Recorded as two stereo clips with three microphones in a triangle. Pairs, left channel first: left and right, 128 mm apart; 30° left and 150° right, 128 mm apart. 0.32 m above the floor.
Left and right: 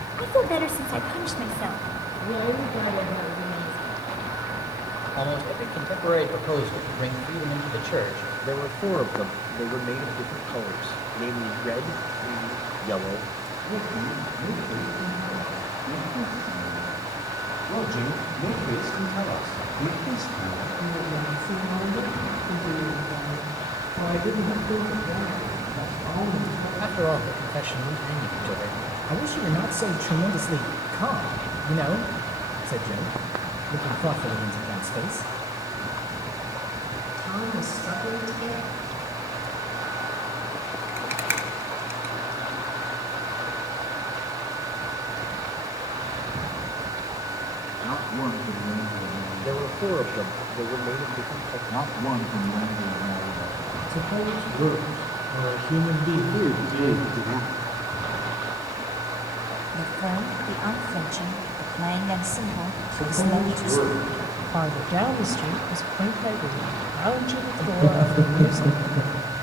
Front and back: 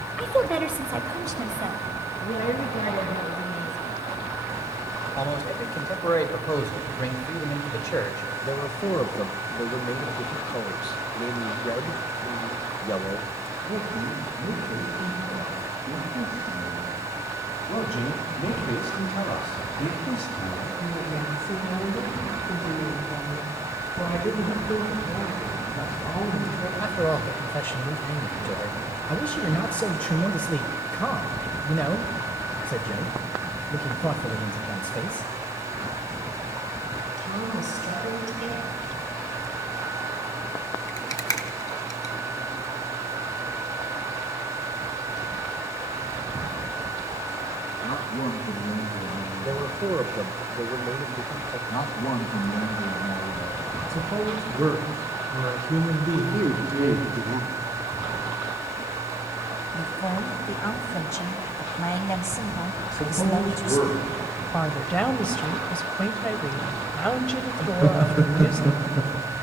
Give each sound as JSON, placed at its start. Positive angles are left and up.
{"t": 0.2, "sound": "a woman speaking", "azimuth_deg": 115, "distance_m": 1.4}
{"t": 2.2, "sound": "a woman speaking", "azimuth_deg": 45, "distance_m": 4.5}
{"t": 5.2, "sound": "a man speaking", "azimuth_deg": 70, "distance_m": 1.6}
{"t": 8.4, "sound": "a man speaking", "azimuth_deg": 20, "distance_m": 1.0}
{"t": 13.7, "sound": "a man speaking", "azimuth_deg": -115, "distance_m": 6.5}
{"t": 17.7, "sound": "a man speaking", "azimuth_deg": 45, "distance_m": 1.9}
{"t": 20.8, "sound": "a woman speaking", "azimuth_deg": -35, "distance_m": 10.0}
{"t": 26.8, "sound": "a man speaking", "azimuth_deg": -25, "distance_m": 1.5}
{"t": 29.1, "sound": "a man speaking", "azimuth_deg": -40, "distance_m": 1.4}
{"t": 37.2, "sound": "a woman speaking", "azimuth_deg": -155, "distance_m": 3.0}
{"t": 40.9, "sound": "a rattle", "azimuth_deg": -25, "distance_m": 1.3}
{"t": 47.8, "sound": "a man speaking", "azimuth_deg": 10, "distance_m": 3.5}
{"t": 49.4, "sound": "a man speaking", "azimuth_deg": -135, "distance_m": 0.9}
{"t": 51.7, "sound": "a man speaking", "azimuth_deg": 10, "distance_m": 2.5}
{"t": 53.9, "sound": "a man speaking", "azimuth_deg": -85, "distance_m": 3.5}
{"t": 56.1, "sound": "a man speaking", "azimuth_deg": -150, "distance_m": 2.0}
{"t": 59.7, "sound": "a woman speaking", "azimuth_deg": -30, "distance_m": 1.5}
{"t": 62.9, "sound": "a man speaking", "azimuth_deg": -25, "distance_m": 8.0}
{"t": 64.5, "sound": "a woman speaking", "azimuth_deg": -45, "distance_m": 1.2}
{"t": 67.6, "sound": "laughter", "azimuth_deg": -60, "distance_m": 2.5}